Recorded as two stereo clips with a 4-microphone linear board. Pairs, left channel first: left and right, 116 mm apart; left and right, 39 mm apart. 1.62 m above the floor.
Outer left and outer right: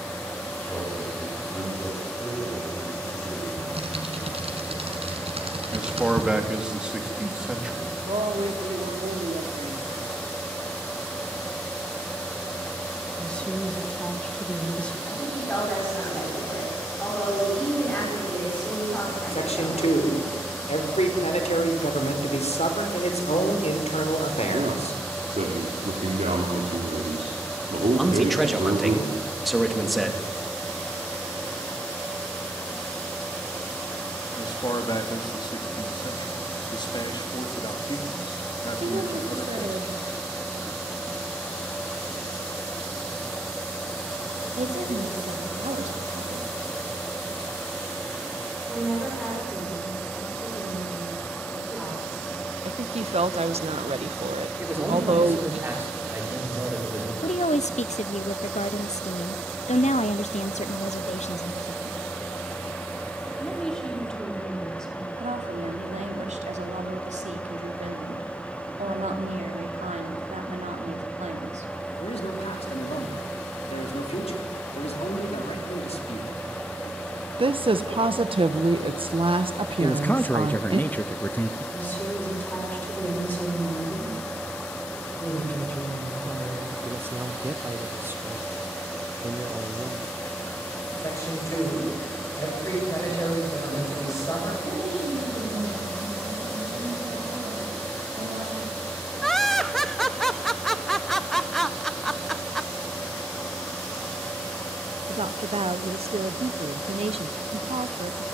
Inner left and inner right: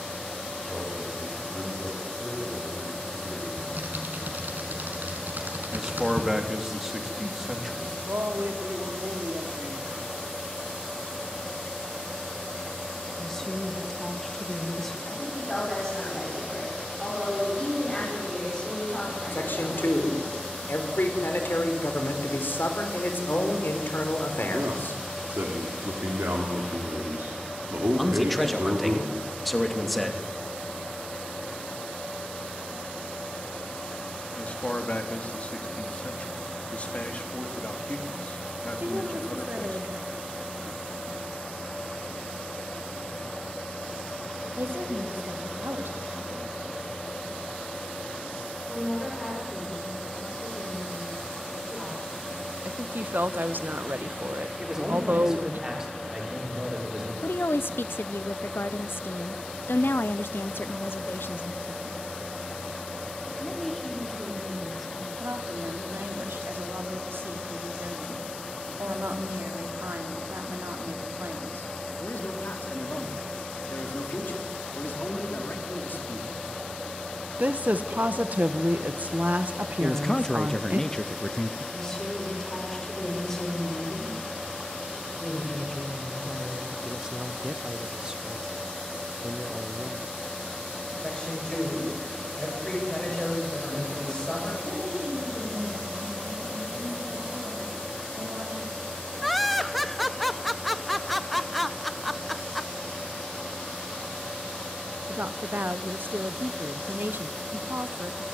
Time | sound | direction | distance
0.6 | a man speaking | 15° left (ahead or behind) | 8.5 m
3.6 | typing on a keyboard | 60° right (ahead or behind) | 4 m
5.7 | a man speaking | 5° right (ahead or behind) | 3 m
8.1 | a man speaking | 60° right (ahead or behind) | 3.5 m
13.2 | a woman speaking | 10° left (ahead or behind) | 2.5 m
15.1 | a woman speaking | 15° left (ahead or behind) | 8.5 m
19.3 | a man speaking | 65° left (ahead or behind) | 4 m
24.5 | a man speaking | 85° right | 3.5 m
28.0 | a man speaking | centre (ahead or behind) | 3 m
34.4 | a man speaking | 40° left (ahead or behind) | 3 m
38.8 | a woman speaking | 55° right (ahead or behind) | 2.5 m
44.6 | a woman speaking | 85° right | 3.5 m
48.7 | a woman speaking | centre (ahead or behind) | 7 m
52.6 | a woman speaking | 60° right (ahead or behind) | 1.1 m
54.6 | a man speaking | 20° right (ahead or behind) | 5.5 m
57.2 | a woman speaking | 75° left (ahead or behind) | 0.8 m
63.4 | a woman speaking | 5° left (ahead or behind) | 4.5 m
65.2 | a woman speaking | 80° right | 3.5 m
72.0 | a man speaking | 60° left (ahead or behind) | 4 m
77.4 | a woman speaking | 50° right (ahead or behind) | 1.1 m
79.8 | a man speaking | 15° left (ahead or behind) | 0.8 m
81.7 | a woman speaking | 15° left (ahead or behind) | 7 m
86.8 | a man speaking | 20° right (ahead or behind) | 1.1 m
91.0 | a man speaking | 25° left (ahead or behind) | 9.5 m
94.6 | a woman speaking | 50° right (ahead or behind) | 7.5 m
99.2 | laughter | 5° left (ahead or behind) | 1.1 m
105.1 | a woman speaking | 60° right (ahead or behind) | 0.8 m